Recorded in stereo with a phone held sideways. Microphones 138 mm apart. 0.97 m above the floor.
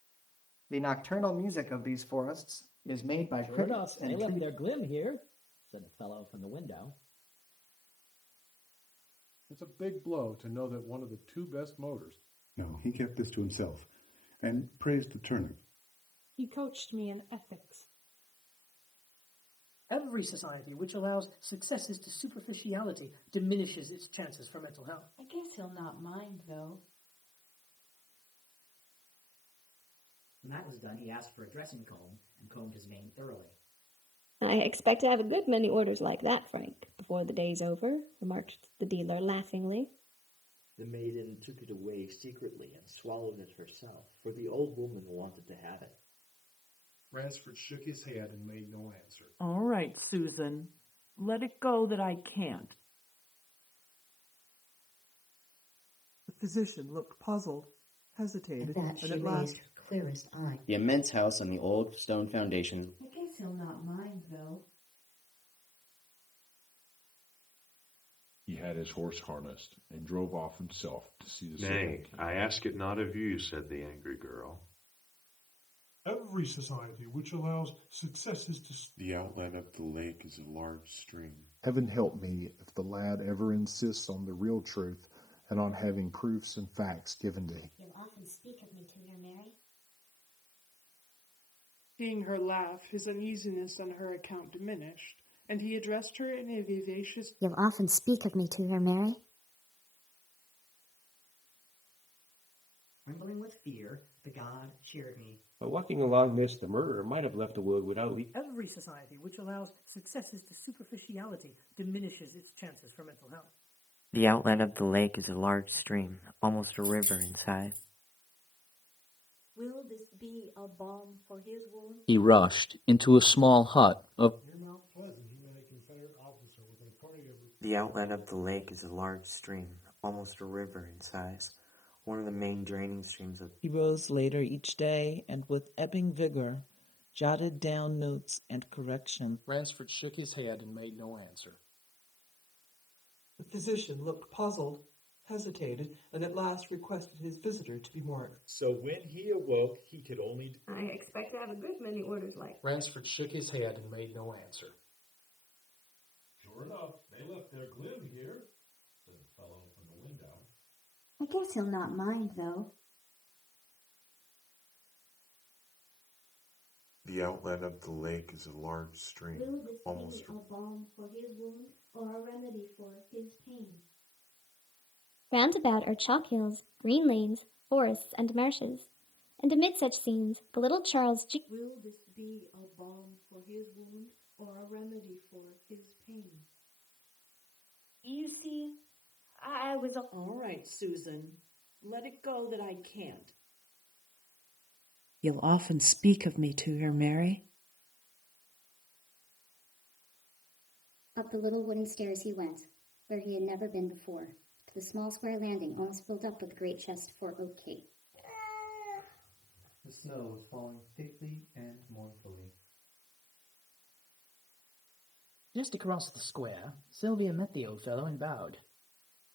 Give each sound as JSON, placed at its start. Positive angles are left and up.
{"t": 0.7, "sound": "a man speaking", "side_deg": 5, "distance_m": 2.5}
{"t": 3.4, "sound": "a man speaking", "side_deg": 45, "distance_m": 0.9}
{"t": 9.5, "sound": "a man speaking", "side_deg": 0, "distance_m": 1.6}
{"t": 12.6, "sound": "a man speaking", "side_deg": 60, "distance_m": 1.9}
{"t": 16.4, "sound": "a woman speaking", "side_deg": -45, "distance_m": 1.4}
{"t": 19.9, "sound": "a man speaking", "side_deg": 30, "distance_m": 2.5}
{"t": 25.2, "sound": "a woman speaking", "side_deg": 40, "distance_m": 4.5}
{"t": 30.4, "sound": "a man speaking", "side_deg": 70, "distance_m": 9.5}
{"t": 34.4, "sound": "a woman speaking", "side_deg": -45, "distance_m": 1.1}
{"t": 40.8, "sound": "a man speaking", "side_deg": -75, "distance_m": 2.0}
{"t": 47.1, "sound": "a man speaking", "side_deg": 75, "distance_m": 9.5}
{"t": 49.4, "sound": "a woman speaking", "side_deg": 10, "distance_m": 1.4}
{"t": 56.3, "sound": "a woman speaking", "side_deg": -20, "distance_m": 1.1}
{"t": 58.6, "sound": "a woman speaking", "side_deg": 60, "distance_m": 3.5}
{"t": 60.7, "sound": "a man speaking", "side_deg": 55, "distance_m": 1.7}
{"t": 63.0, "sound": "a woman speaking", "side_deg": 80, "distance_m": 9.0}
{"t": 68.5, "sound": "a man speaking", "side_deg": -10, "distance_m": 1.4}
{"t": 71.6, "sound": "a man speaking", "side_deg": 5, "distance_m": 3.0}
{"t": 76.0, "sound": "a man speaking", "side_deg": 50, "distance_m": 5.5}
{"t": 79.0, "sound": "a man speaking", "side_deg": -75, "distance_m": 1.6}
{"t": 81.6, "sound": "a man speaking", "side_deg": -25, "distance_m": 0.7}
{"t": 87.8, "sound": "a woman speaking", "side_deg": 50, "distance_m": 6.0}
{"t": 92.0, "sound": "a woman speaking", "side_deg": 65, "distance_m": 1.8}
{"t": 97.4, "sound": "a woman speaking", "side_deg": -25, "distance_m": 0.8}
{"t": 103.1, "sound": "a man speaking", "side_deg": 60, "distance_m": 8.5}
{"t": 105.6, "sound": "a man speaking", "side_deg": -50, "distance_m": 1.2}
{"t": 108.3, "sound": "a man speaking", "side_deg": 15, "distance_m": 1.7}
{"t": 114.1, "sound": "a man speaking", "side_deg": 15, "distance_m": 0.7}
{"t": 116.7, "sound": "keys jangling", "side_deg": 75, "distance_m": 4.5}
{"t": 119.6, "sound": "a woman speaking", "side_deg": 0, "distance_m": 2.5}
{"t": 122.1, "sound": "a man speaking", "side_deg": 30, "distance_m": 0.5}
{"t": 124.4, "sound": "a man speaking", "side_deg": 65, "distance_m": 4.5}
{"t": 127.6, "sound": "a man speaking", "side_deg": -20, "distance_m": 1.9}
{"t": 133.6, "sound": "a woman speaking", "side_deg": 50, "distance_m": 0.6}
{"t": 139.5, "sound": "a man speaking", "side_deg": 35, "distance_m": 1.1}
{"t": 143.4, "sound": "a woman speaking", "side_deg": 50, "distance_m": 3.5}
{"t": 148.5, "sound": "a man speaking", "side_deg": -80, "distance_m": 2.5}
{"t": 150.7, "sound": "a woman speaking", "side_deg": 15, "distance_m": 5.5}
{"t": 152.6, "sound": "a man speaking", "side_deg": 35, "distance_m": 3.5}
{"t": 156.4, "sound": "a man speaking", "side_deg": 40, "distance_m": 8.0}
{"t": 161.2, "sound": "a woman speaking", "side_deg": 30, "distance_m": 1.9}
{"t": 167.1, "sound": "a man speaking", "side_deg": 25, "distance_m": 3.0}
{"t": 169.3, "sound": "a woman speaking", "side_deg": 60, "distance_m": 8.0}
{"t": 175.3, "sound": "a woman speaking", "side_deg": 40, "distance_m": 1.0}
{"t": 181.5, "sound": "a woman speaking", "side_deg": 70, "distance_m": 7.5}
{"t": 188.0, "sound": "a woman speaking", "side_deg": 10, "distance_m": 4.5}
{"t": 190.1, "sound": "a woman speaking", "side_deg": -75, "distance_m": 3.0}
{"t": 195.2, "sound": "a woman speaking", "side_deg": -75, "distance_m": 0.9}
{"t": 201.2, "sound": "a woman speaking", "side_deg": -85, "distance_m": 2.0}
{"t": 208.1, "sound": "a cat meowing", "side_deg": 85, "distance_m": 5.5}
{"t": 209.8, "sound": "a man speaking", "side_deg": 80, "distance_m": 6.0}
{"t": 215.6, "sound": "a man speaking", "side_deg": -30, "distance_m": 1.2}